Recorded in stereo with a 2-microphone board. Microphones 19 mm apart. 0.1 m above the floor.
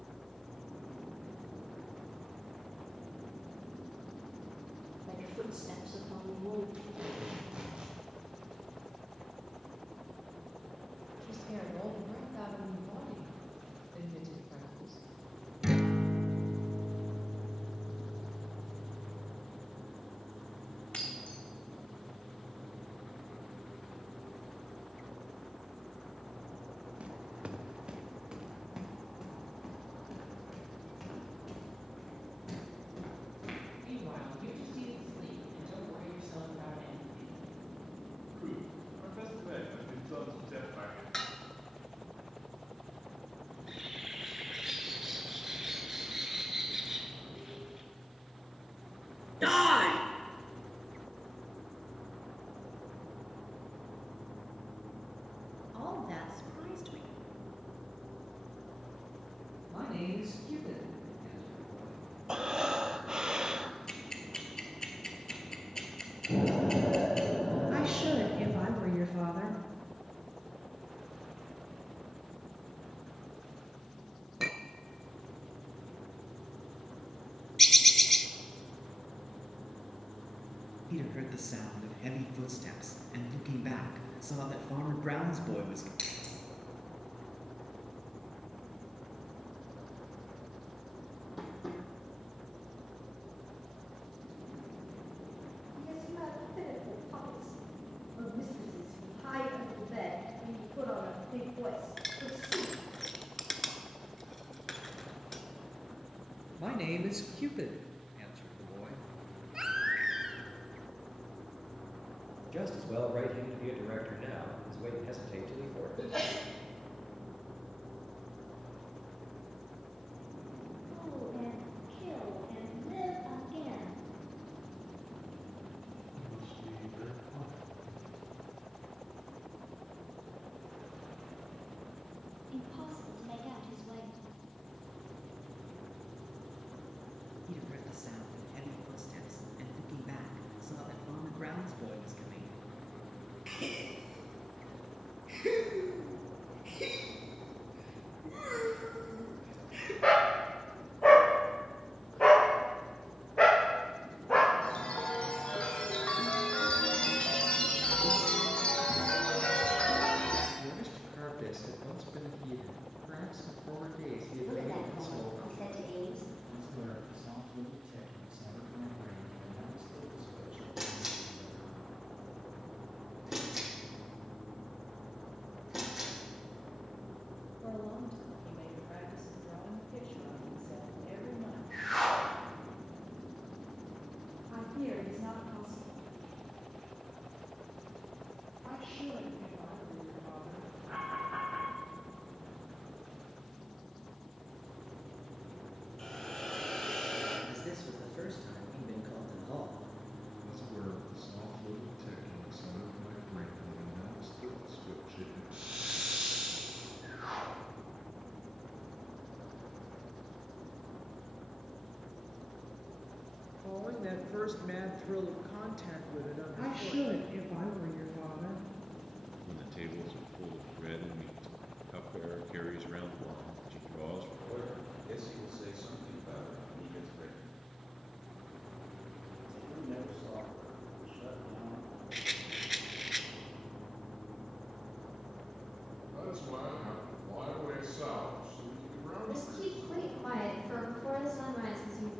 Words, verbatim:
Like footsteps upon the wall. You scare all the breath out of your body, admitted Freckles. Meanwhile, you just need to sleep and don't worry yourself about anything. Good. Professor Red has been done to death by him. Die! All that surprised me. My name is Cupid, answered the boy. I should if I were your father. Peter heard the sound of heavy footsteps and, looking back, saw that Farmer Brown's boy was... He has imaginative puppets of mistresses who hide under the bed when you put on a big voice. Proceed. My name is Cupid, answered the boy. Just as well write him to be a director now as wait and hesitate till he's forty. Oh, and kill and live again. You must be very quiet, boy. Impossible to make out his way. Peter heard the sound of heavy footsteps and, looking back, saw that Farmer Brown's boy was coming. The artist who carved this had once been a heathen. Perhaps in former days he had Look made it with smoke. He said to Ames. I swear if the soft little techie snuggled my brain and announced that it was Butcher, I would let her go. For a long time he made a practice of drawing a picture of himself every night. I fear it is not possible. I should if I were your father. As this was the first time he'd been called to the hall. I swear if the soft little techie in the center of my brain had announced that the switch had been... Following that first mad thrill of contact with it underfoot. I should if I were your father. When the tables are full of bread and meat, and the cupbearer carries round wine which he draws from... Lawyer, I guess he will say something about it when he gets ready. Sam never saw her shut down. That's why I have to fly away south so you can round up. Just keep quite quiet for before the sun rises. You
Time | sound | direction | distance
5.1 | a woman speaking | 60° right (ahead or behind) | 6 m
6.7 | tape being pulled | 70° right (ahead or behind) | 3.5 m
11.2 | a woman speaking | 10° left (ahead or behind) | 4 m
15.6 | a guitar | 25° right (ahead or behind) | 0.6 m
20.9 | breaking glass | 75° left (ahead or behind) | 1.6 m
27.0 | footsteps | 85° right | 1.5 m
33.8 | a woman speaking | 60° right (ahead or behind) | 5 m
38.3 | a man speaking | 55° right (ahead or behind) | 5.5 m
41.1 | dishes clattering | 20° left (ahead or behind) | 0.9 m
43.5 | a bird | 20° right (ahead or behind) | 1.2 m
49.4 | a shout | 20° right (ahead or behind) | 1.2 m
55.7 | a woman speaking | 25° right (ahead or behind) | 1.6 m
59.7 | a man speaking | 5° right (ahead or behind) | 3.5 m
62.3 | breathing | 40° right (ahead or behind) | 0.6 m
63.9 | ticking | 30° left (ahead or behind) | 1.5 m
66.3 | an explosion | 35° left (ahead or behind) | 6 m
67.7 | a woman speaking | 30° right (ahead or behind) | 1.9 m
74.4 | a clink | 15° right (ahead or behind) | 0.7 m
77.6 | a bird | 15° left (ahead or behind) | 0.6 m
80.9 | a man speaking | 5° left (ahead or behind) | 1.7 m
86.0 | scissors | 60° left (ahead or behind) | 3 m
91.4 | tapping | 5° left (ahead or behind) | 2 m
95.8 | a woman speaking | 30° right (ahead or behind) | 4.5 m
101.9 | crushing | 10° left (ahead or behind) | 0.9 m
106.6 | a man speaking | 15° right (ahead or behind) | 1.6 m
109.5 | a baby crying | 35° right (ahead or behind) | 1.0 m
112.5 | a man speaking | 10° right (ahead or behind) | 2.5 m
116.0 | a sneeze | 20° left (ahead or behind) | 4.5 m
120.9 | a woman speaking | 10° left (ahead or behind) | 2 m
126.2 | a man speaking | 50° left (ahead or behind) | 4.5 m
132.5 | a woman speaking | 30° right (ahead or behind) | 3 m
137.5 | a man speaking | 30° right (ahead or behind) | 1.7 m
143.5 | a gasp | 20° right (ahead or behind) | 2.0 m
150.0 | a dog barking | 45° left (ahead or behind) | 5 m
154.6 | a chime | 75° left (ahead or behind) | 1.5 m
160.6 | a man speaking | 10° right (ahead or behind) | 1.8 m
164.4 | a woman speaking | 70° left (ahead or behind) | 5.5 m
166.5 | a man speaking | 65° right (ahead or behind) | 3.5 m
170.8 | a camera shutter | 20° right (ahead or behind) | 5 m
177.6 | a woman speaking | 45° left (ahead or behind) | 3.5 m
181.7 | a whoosh | 10° left (ahead or behind) | 5.5 m
184.5 | a woman speaking | 50° right (ahead or behind) | 3 m
188.6 | a woman speaking | 10° right (ahead or behind) | 6.5 m
190.9 | an alarm | 55° right (ahead or behind) | 4 m
196.0 | a hiss | 35° left (ahead or behind) | 1.9 m
197.5 | a man speaking | 15° left (ahead or behind) | 1.3 m
200.4 | a man speaking | 15° right (ahead or behind) | 1.9 m
205.5 | a hiss | 85° right | 4 m
207.0 | a whoosh | 5° right (ahead or behind) | 3 m
213.6 | a woman speaking | 15° right (ahead or behind) | 1.1 m
216.6 | a woman speaking | 5° left (ahead or behind) | 1.3 m
219.5 | a man speaking | 20° right (ahead or behind) | 1.1 m
224.4 | a man speaking | 40° right (ahead or behind) | 5.5 m
229.5 | a man speaking | 45° right (ahead or behind) | 2.5 m
232.1 | a rattle | 5° right (ahead or behind) | 0.7 m
236.1 | a man speaking | 60° right (ahead or behind) | 5.5 m
239.3 | a woman speaking | 25° left (ahead or behind) | 5 m